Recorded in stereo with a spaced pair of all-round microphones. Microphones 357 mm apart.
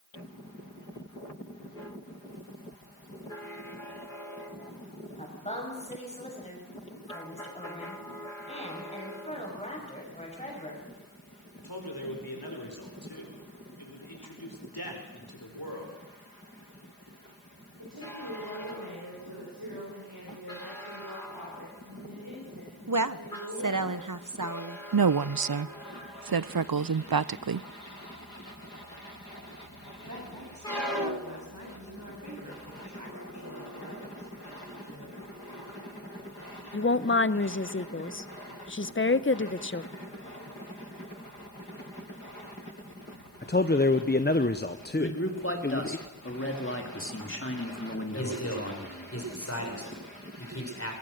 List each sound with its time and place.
5.2 s a woman speaking: 20° left (ahead or behind), 7 m
11.6 s a man speaking: 85° left, 5 m
17.8 s a woman speaking: 85° right, 6.5 m
22.9 s a woman speaking: 55° right (ahead or behind), 0.9 m
24.9 s a woman speaking: 75° right (ahead or behind), 0.5 m
30.1 s a woman speaking: 50° right (ahead or behind), 8 m
36.7 s a woman speaking: 35° left (ahead or behind), 0.6 m
43.4 s a man speaking: 30° left (ahead or behind), 0.7 m
45.0 s a man speaking: 35° left (ahead or behind), 2.5 m
48.1 s a man speaking: 40° left (ahead or behind), 5.5 m